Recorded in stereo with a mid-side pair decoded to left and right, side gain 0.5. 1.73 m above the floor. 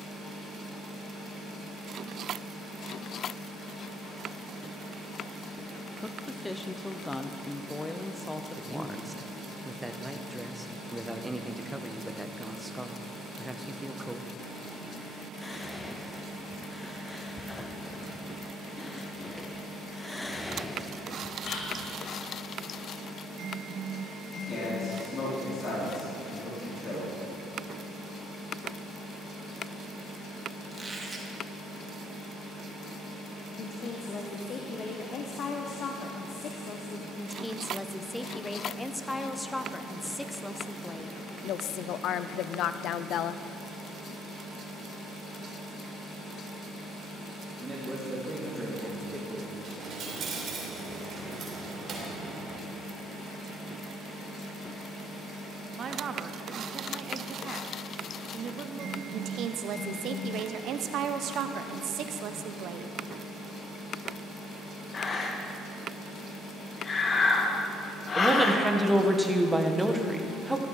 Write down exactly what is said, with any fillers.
Cook the fish until done in boiling salted water. With that night dress, without anything to cover you but that gaunt scarf, perhaps you feel cold. Safety razor and spiral stropper and six lesson blade. No single arm could have knocked down Bella. My robber kept my egg detached. Contains Leslie's safety razor and spiral stropper and six lesson blade. Handed over to you by a notary. How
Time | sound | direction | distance
6.0 | a woman speaking | 15° left | 0.8 m
8.6 | a man speaking | 10° right | 1.2 m
15.4 | whispering | 15° left | 1.0 m
21.4 | whispering | 60° left | 4 m
24.4 | a man speaking | 40° left | 4.5 m
30.7 | a squeak | 25° right | 2.5 m
33.6 | a woman speaking | 50° left | 1.4 m
37.2 | a woman speaking | 10° left | 1.0 m
41.4 | a woman speaking | 70° left | 0.6 m
47.6 | a man speaking | 15° right | 2.5 m
49.6 | a dropped coin | 50° right | 3.5 m
55.8 | a woman speaking | 50° right | 0.9 m
59.1 | a woman speaking | 65° right | 1.0 m
64.9 | breathing | 40° left | 1.6 m
68.2 | a woman speaking | 10° right | 1.7 m